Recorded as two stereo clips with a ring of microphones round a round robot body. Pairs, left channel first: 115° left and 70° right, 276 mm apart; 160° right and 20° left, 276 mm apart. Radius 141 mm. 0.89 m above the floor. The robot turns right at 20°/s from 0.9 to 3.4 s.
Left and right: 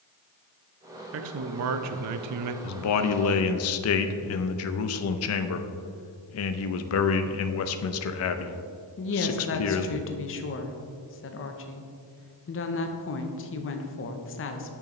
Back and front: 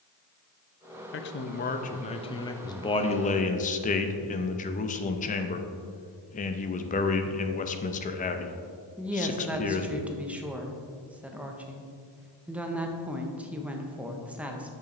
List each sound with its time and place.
1.1 s a man speaking: 110° right, 0.5 m; by 2.5 s 80° right, 0.5 m
2.6 s a man speaking: 125° left, 0.6 m; by 10.0 s 140° left, 0.6 m
9.0 s a woman speaking: 105° left, 0.7 m